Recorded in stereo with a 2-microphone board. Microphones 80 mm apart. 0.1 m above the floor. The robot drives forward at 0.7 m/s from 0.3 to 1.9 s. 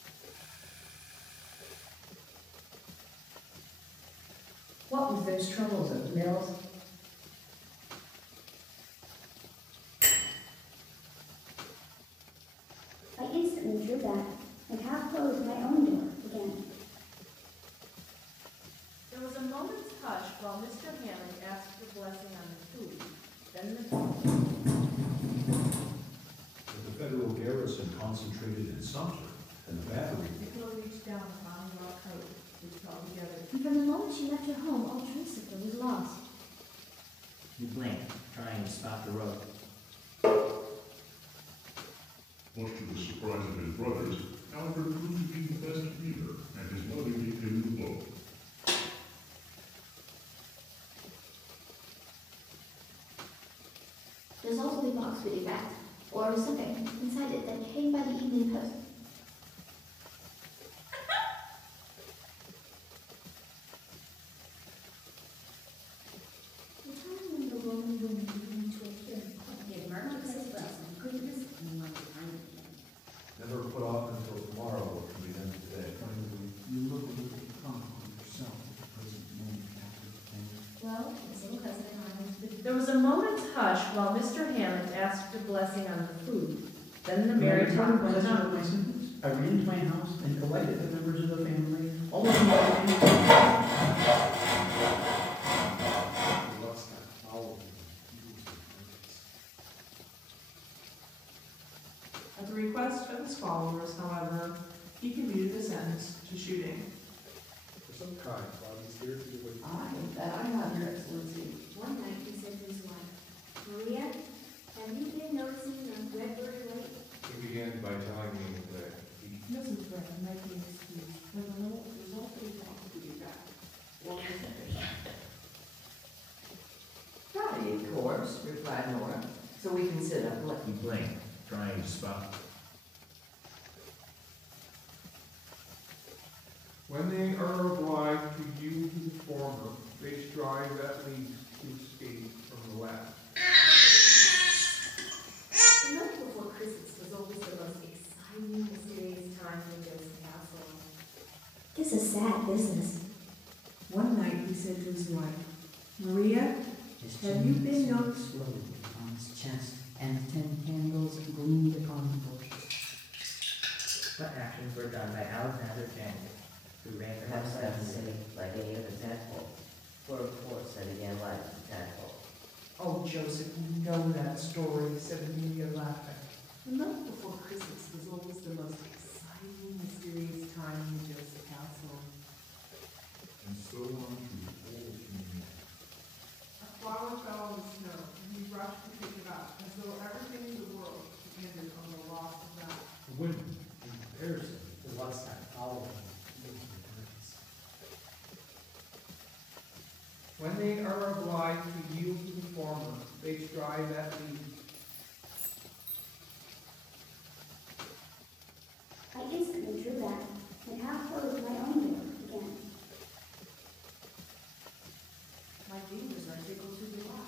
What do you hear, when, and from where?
4.9 s a woman speaking: 10° right (ahead or behind), 1.3 m
10.0 s a bell: 35° right (ahead or behind), 0.7 m
13.2 s a woman speaking: 15° right (ahead or behind), 1.3 m
19.1 s a woman speaking: centre (ahead or behind), 1.4 m
23.9 s knocking: 35° right (ahead or behind), 1.7 m
26.7 s a man speaking: 35° right (ahead or behind), 1.7 m
30.4 s a woman speaking: 20° right (ahead or behind), 1.4 m
33.5 s a woman speaking: 20° left (ahead or behind), 1.4 m
37.6 s a man speaking: 25° right (ahead or behind), 1.8 m
40.2 s tapping: 15° right (ahead or behind), 0.8 m
42.5 s a man speaking: 20° right (ahead or behind), 1.5 m
48.7 s a snare drum: 30° left (ahead or behind), 1.5 m
54.4 s a woman speaking: 30° right (ahead or behind), 1.8 m
60.9 s a giggle: 30° right (ahead or behind), 0.5 m
66.8 s a woman speaking: centre (ahead or behind), 1.2 m
69.7 s a woman speaking: centre (ahead or behind), 1.1 m
73.3 s a man speaking: 35° right (ahead or behind), 1.7 m
76.0 s a man speaking: 30° right (ahead or behind), 1.5 m
80.8 s a woman speaking: 15° right (ahead or behind), 1.5 m
82.6 s a woman speaking: 5° left (ahead or behind), 1.4 m
87.4 s a man speaking: 35° left (ahead or behind), 1.8 m
92.2 s sawing: 45° right (ahead or behind), 0.9 m
96.4 s a man speaking: 25° left (ahead or behind), 1.6 m
102.3 s a woman speaking: 20° right (ahead or behind), 1.4 m
107.9 s a man speaking: 35° right (ahead or behind), 1.5 m
109.6 s a woman speaking: 20° right (ahead or behind), 2.0 m
111.7 s a woman speaking: 10° right (ahead or behind), 1.8 m
117.3 s a man speaking: 30° right (ahead or behind), 1.5 m
119.5 s a woman speaking: 25° left (ahead or behind), 1.1 m
121.9 s a woman speaking: 30° right (ahead or behind), 1.8 m
124.1 s whispering: 30° right (ahead or behind), 1.3 m
127.3 s a woman speaking: 5° left (ahead or behind), 1.4 m
130.6 s a man speaking: 10° left (ahead or behind), 1.1 m
136.9 s a man speaking: 20° right (ahead or behind), 1.2 m
143.4 s a baby crying: 20° right (ahead or behind), 0.5 m
145.8 s a woman speaking: 15° left (ahead or behind), 1.8 m
151.8 s a woman speaking: 10° right (ahead or behind), 1.2 m
153.9 s a woman speaking: 20° left (ahead or behind), 1.5 m
157.0 s a man speaking: 30° right (ahead or behind), 1.3 m
162.4 s a crack: 25° left (ahead or behind), 1.5 m
164.2 s a man speaking: 10° right (ahead or behind), 1.3 m
167.2 s a man speaking: centre (ahead or behind), 1.5 m
172.8 s a woman speaking: 10° right (ahead or behind), 1.1 m
176.7 s a woman speaking: centre (ahead or behind), 1.2 m
183.4 s a man speaking: centre (ahead or behind), 1.9 m
186.6 s a woman speaking: 45° right (ahead or behind), 1.4 m
193.1 s a man speaking: 45° left (ahead or behind), 1.5 m
194.8 s a man speaking: 25° right (ahead or behind), 1.7 m
200.4 s a man speaking: 35° right (ahead or behind), 1.3 m
204.7 s keys jangling: 20° left (ahead or behind), 0.9 m
209.1 s a woman speaking: 25° left (ahead or behind), 1.9 m
215.7 s a woman speaking: 5° left (ahead or behind), 1.3 m